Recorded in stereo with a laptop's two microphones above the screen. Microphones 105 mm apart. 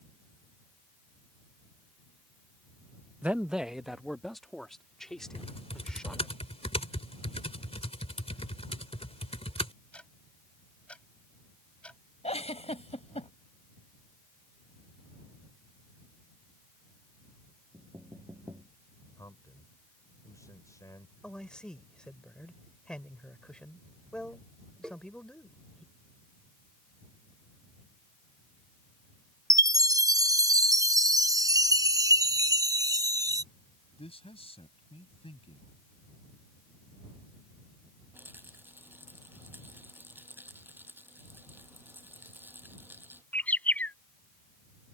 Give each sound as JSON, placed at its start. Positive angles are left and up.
{"t": 3.2, "sound": "a man speaking", "side_deg": -15}
{"t": 5.3, "sound": "typing on a keyboard", "side_deg": 75}
{"t": 9.9, "sound": "ticking", "side_deg": 10}
{"t": 12.2, "sound": "a giggle", "side_deg": 90}
{"t": 17.7, "sound": "knocking", "side_deg": -30}
{"t": 19.1, "sound": "a man speaking", "side_deg": 30}
{"t": 21.2, "sound": "a man speaking", "side_deg": 10}
{"t": 24.8, "sound": "a cowbell", "side_deg": -5}
{"t": 29.5, "sound": "a chime", "side_deg": -35}
{"t": 34.0, "sound": "a man speaking", "side_deg": 65}
{"t": 38.1, "sound": "a rattle", "side_deg": -20}
{"t": 43.3, "sound": "a bird", "side_deg": 15}